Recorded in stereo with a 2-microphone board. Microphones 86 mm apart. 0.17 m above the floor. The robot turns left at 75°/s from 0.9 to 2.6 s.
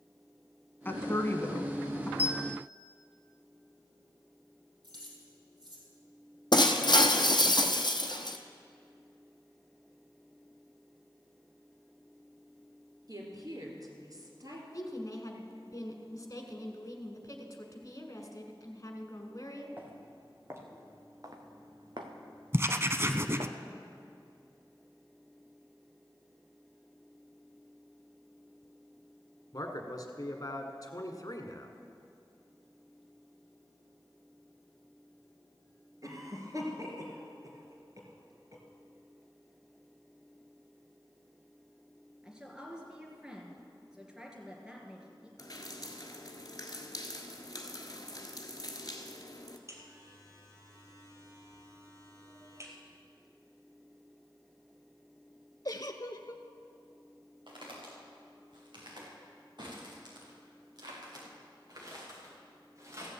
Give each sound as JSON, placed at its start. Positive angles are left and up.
{"t": 0.8, "sound": "a woman speaking", "side_deg": 25, "distance_m": 1.1}
{"t": 2.2, "sound": "a bell", "side_deg": -20, "distance_m": 1.5}
{"t": 4.8, "sound": "keys jangling", "side_deg": -65, "distance_m": 3.0}
{"t": 6.5, "sound": "breaking glass", "side_deg": 60, "distance_m": 1.0}
{"t": 13.1, "sound": "a woman speaking", "side_deg": -50, "distance_m": 3.0}
{"t": 14.7, "sound": "a woman speaking", "side_deg": 40, "distance_m": 1.8}
{"t": 19.8, "sound": "footsteps", "side_deg": -20, "distance_m": 3.0}
{"t": 22.5, "sound": "writing", "side_deg": -30, "distance_m": 0.6}
{"t": 29.5, "sound": "a man speaking", "side_deg": 45, "distance_m": 1.4}
{"t": 36.0, "sound": "a cough", "side_deg": -40, "distance_m": 2.5}
{"t": 42.2, "sound": "a woman speaking", "side_deg": -10, "distance_m": 3.0}
{"t": 45.4, "sound": "dripping", "side_deg": 45, "distance_m": 1.4}
{"t": 49.7, "sound": "a buzzer", "side_deg": -35, "distance_m": 2.0}
{"t": 55.6, "sound": "a giggle", "side_deg": 50, "distance_m": 0.6}
{"t": 57.5, "sound": "footsteps", "side_deg": -70, "distance_m": 6.5}